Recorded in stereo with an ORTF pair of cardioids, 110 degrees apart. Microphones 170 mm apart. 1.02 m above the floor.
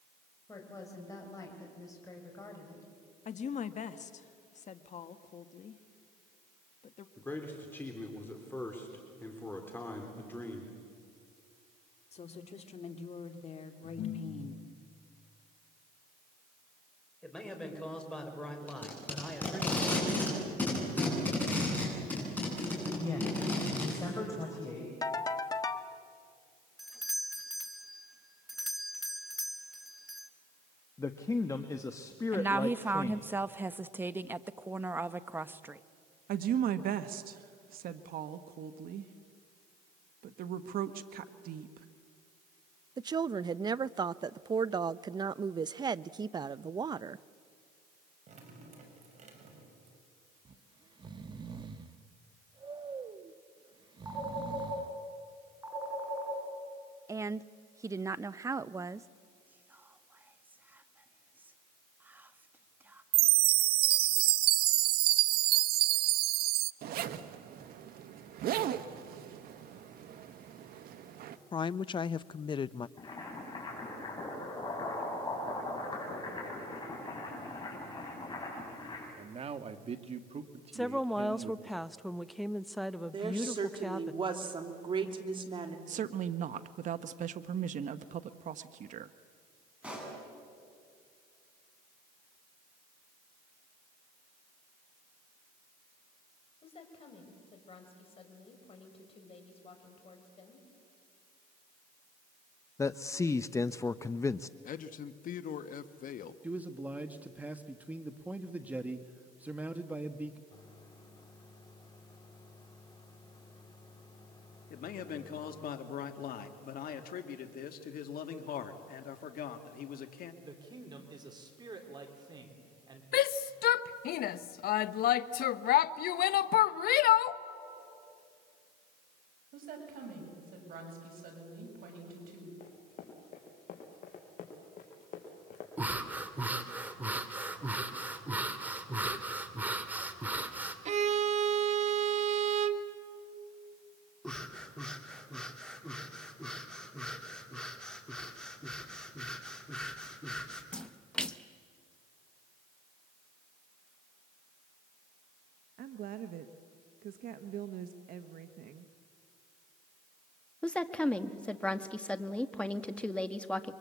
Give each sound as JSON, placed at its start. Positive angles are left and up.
{"t": 0.5, "sound": "a woman speaking", "azimuth_deg": 20, "distance_m": 5.5}
{"t": 3.2, "sound": "a woman speaking", "azimuth_deg": 45, "distance_m": 1.5}
{"t": 7.2, "sound": "a man speaking", "azimuth_deg": 10, "distance_m": 3.5}
{"t": 12.1, "sound": "a woman speaking", "azimuth_deg": 40, "distance_m": 2.0}
{"t": 13.8, "sound": "a ringtone", "azimuth_deg": 60, "distance_m": 7.5}
{"t": 17.2, "sound": "a man speaking", "azimuth_deg": 5, "distance_m": 5.0}
{"t": 18.7, "sound": "tape being pulled", "azimuth_deg": 10, "distance_m": 8.5}
{"t": 22.9, "sound": "a man speaking", "azimuth_deg": 20, "distance_m": 5.0}
{"t": 25.0, "sound": "a ringtone", "azimuth_deg": 20, "distance_m": 1.2}
{"t": 26.8, "sound": "a doorbell", "azimuth_deg": 0, "distance_m": 1.7}
{"t": 31.0, "sound": "a man speaking", "azimuth_deg": 20, "distance_m": 1.2}
{"t": 32.3, "sound": "a woman speaking", "azimuth_deg": -10, "distance_m": 0.9}
{"t": 36.3, "sound": "a woman speaking", "azimuth_deg": -60, "distance_m": 1.2}
{"t": 43.0, "sound": "a woman speaking", "azimuth_deg": -25, "distance_m": 0.6}
{"t": 48.3, "sound": "dripping", "azimuth_deg": -45, "distance_m": 5.5}
{"t": 50.5, "sound": "snoring", "azimuth_deg": -25, "distance_m": 1.0}
{"t": 54.0, "sound": "a phone ringing", "azimuth_deg": -15, "distance_m": 8.0}
{"t": 57.1, "sound": "a woman speaking", "azimuth_deg": -20, "distance_m": 0.7}
{"t": 59.5, "sound": "whispering", "azimuth_deg": -10, "distance_m": 1.7}
{"t": 63.1, "sound": "a chime", "azimuth_deg": -70, "distance_m": 0.5}
{"t": 66.8, "sound": "a zipper", "azimuth_deg": -65, "distance_m": 1.2}
{"t": 71.5, "sound": "a woman speaking", "azimuth_deg": 30, "distance_m": 0.5}
{"t": 73.0, "sound": "boiling", "azimuth_deg": 25, "distance_m": 9.0}
{"t": 79.2, "sound": "a man speaking", "azimuth_deg": -35, "distance_m": 1.7}
{"t": 80.7, "sound": "a woman speaking", "azimuth_deg": 0, "distance_m": 0.8}
{"t": 83.1, "sound": "a woman speaking", "azimuth_deg": -30, "distance_m": 3.0}
{"t": 85.9, "sound": "a woman speaking", "azimuth_deg": -45, "distance_m": 0.9}
{"t": 89.8, "sound": "a pop", "azimuth_deg": -5, "distance_m": 8.0}
{"t": 96.6, "sound": "a woman speaking", "azimuth_deg": 35, "distance_m": 5.5}
{"t": 102.8, "sound": "a man speaking", "azimuth_deg": 20, "distance_m": 0.6}
{"t": 104.7, "sound": "a man speaking", "azimuth_deg": 55, "distance_m": 1.3}
{"t": 106.4, "sound": "a man speaking", "azimuth_deg": -10, "distance_m": 1.3}
{"t": 110.5, "sound": "a microwave", "azimuth_deg": 25, "distance_m": 3.0}
{"t": 114.7, "sound": "a man speaking", "azimuth_deg": 60, "distance_m": 2.0}
{"t": 120.4, "sound": "a man speaking", "azimuth_deg": -25, "distance_m": 3.5}
{"t": 123.1, "sound": "a shout", "azimuth_deg": 65, "distance_m": 0.7}
{"t": 129.5, "sound": "a woman speaking", "azimuth_deg": -60, "distance_m": 7.0}
{"t": 132.6, "sound": "running footsteps", "azimuth_deg": 50, "distance_m": 5.0}
{"t": 135.8, "sound": "breathing", "azimuth_deg": -10, "distance_m": 1.8}
{"t": 140.8, "sound": "a violin", "azimuth_deg": -40, "distance_m": 1.3}
{"t": 144.2, "sound": "breathing", "azimuth_deg": 5, "distance_m": 2.5}
{"t": 150.7, "sound": "a splash", "azimuth_deg": 5, "distance_m": 1.1}
{"t": 155.8, "sound": "a woman speaking", "azimuth_deg": -65, "distance_m": 1.2}
{"t": 160.6, "sound": "a woman speaking", "azimuth_deg": 5, "distance_m": 1.4}